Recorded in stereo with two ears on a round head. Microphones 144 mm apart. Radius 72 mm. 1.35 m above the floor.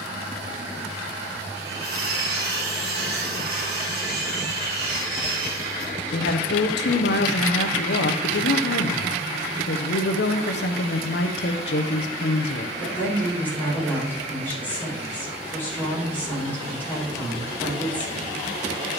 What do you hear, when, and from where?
1.6 s cutlery clinking: 65° right (ahead or behind), 2 m
6.1 s a woman speaking: 75° left (ahead or behind), 0.7 m
12.8 s a woman speaking: 10° left (ahead or behind), 3 m